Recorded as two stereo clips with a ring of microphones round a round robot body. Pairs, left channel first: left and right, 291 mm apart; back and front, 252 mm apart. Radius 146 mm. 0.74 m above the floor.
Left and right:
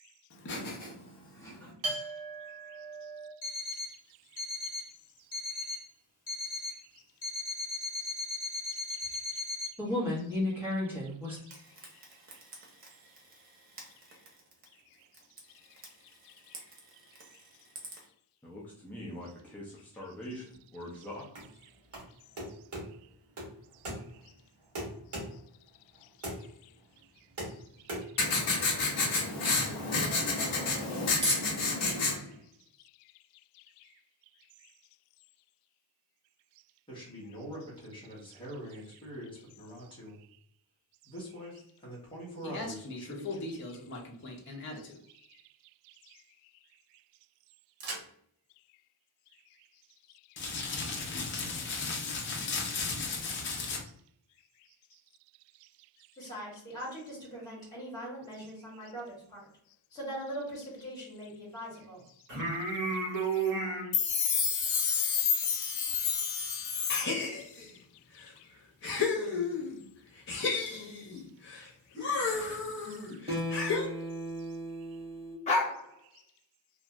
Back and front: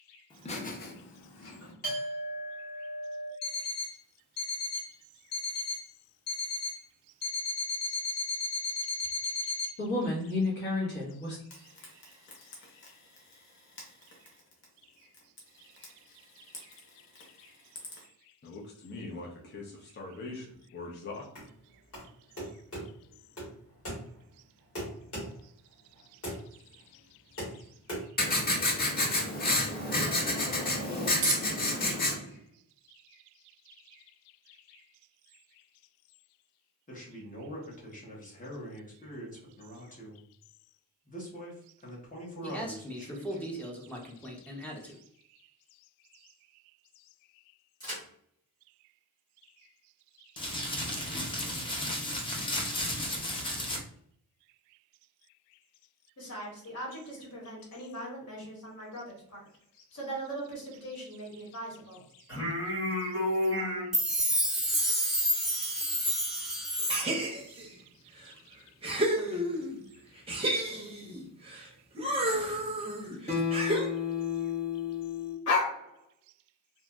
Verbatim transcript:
The woman, Nina Carrington, was It looks to me like a case of starvation or exhaustion. There should be no repetition of his harrowing experience with Naratu. This wife and the twenty-four hours... He asked me for full details of my complaint and attitude. Besides, the object is to prevent any violent measures on my brother's part, so that a little precipitation may be advisable.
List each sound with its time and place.
0.3 s laughter: 110° left, 0.7 m; by 1.7 s 175° left, 1.0 m
1.8 s a clink: 120° right, 0.9 m
3.4 s an alarm clock: 155° left, 1.1 m
9.8 s a woman speaking: 170° right, 1.1 m
11.5 s frying: 145° right, 0.6 m
18.4 s a man speaking: 170° left, 0.5 m
21.4 s knocking: 135° right, 1.3 m
28.2 s writing: 125° left, 0.9 m
31.2 s a dropped coin: 15° right, 0.7 m
36.9 s a man speaking: 150° left, 1.0 m
42.4 s a man speaking: 100° left, 0.6 m
47.8 s a crack: 100° right, 0.9 m
50.4 s crumpling: 120° left, 0.6 m
56.2 s a woman speaking: 165° left, 1.3 m
62.3 s singing: 120° right, 1.8 m
63.9 s a chime: 90° left, 0.6 m
66.9 s a gasp: 60° left, 0.7 m
73.3 s a guitar: 150° right, 1.0 m
75.5 s a dog barking: 160° left, 1.1 m